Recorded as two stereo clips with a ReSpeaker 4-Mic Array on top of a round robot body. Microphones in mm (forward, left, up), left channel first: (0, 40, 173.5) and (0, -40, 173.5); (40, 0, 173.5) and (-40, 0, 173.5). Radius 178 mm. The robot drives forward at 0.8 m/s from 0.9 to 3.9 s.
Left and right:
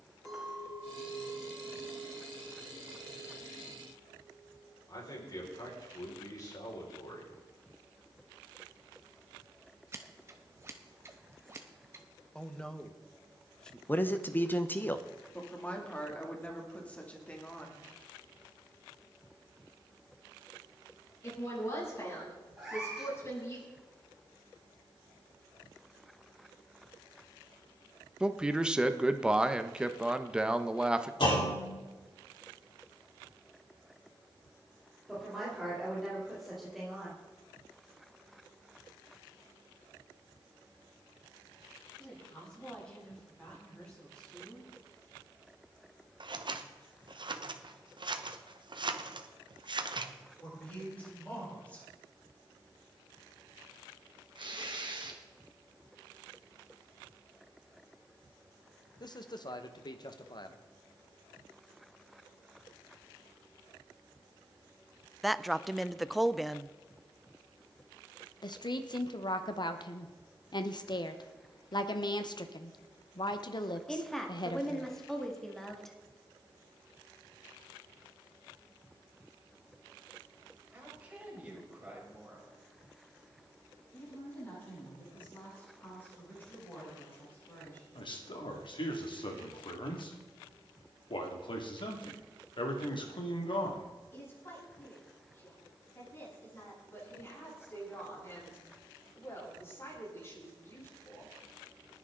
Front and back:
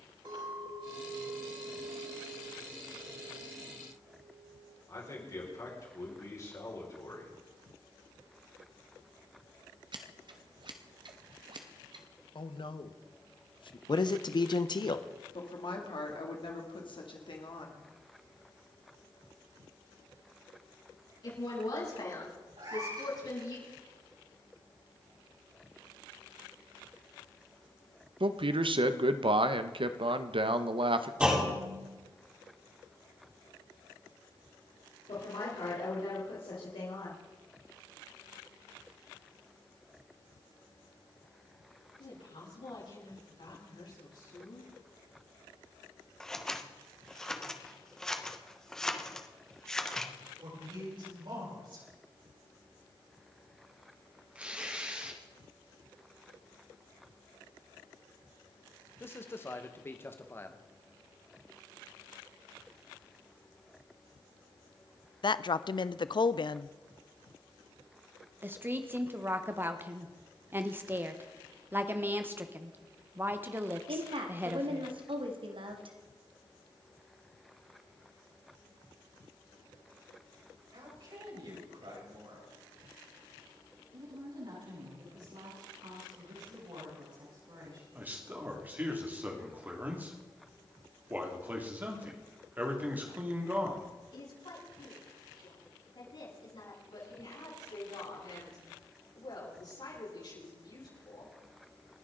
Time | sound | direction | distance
0.2 | a clink | straight behind | 8 m
4.9 | a man speaking | 50° left | 5 m
9.9 | scissors | 150° right | 0.7 m
12.3 | a man speaking | 10° left | 1.2 m
13.9 | a man speaking | 25° left | 0.9 m
15.3 | a woman speaking | 15° left | 2.5 m
21.2 | a woman speaking | 30° left | 8 m
22.6 | a cat meowing | 175° right | 7.5 m
28.2 | a man speaking | 170° right | 0.9 m
31.2 | a clunk | 105° left | 4 m
35.1 | a woman speaking | straight ahead | 4 m
42.0 | a woman speaking | 10° left | 9.5 m
46.2 | scissors | 80° right | 1.3 m
50.4 | a man speaking | 160° left | 8 m
54.4 | tearing paper | 105° right | 2 m
59.0 | a man speaking | 60° left | 1.4 m
65.2 | a man speaking | straight ahead | 0.5 m
68.4 | a woman speaking | 115° left | 1.1 m
73.9 | a woman speaking | 175° left | 1.9 m
80.7 | a woman speaking | 160° right | 5.5 m
83.9 | a woman speaking | 155° left | 9 m
88.0 | a man speaking | 110° left | 2.5 m
94.1 | a woman speaking | 30° left | 9.5 m
96.9 | a woman speaking | 30° left | 9.5 m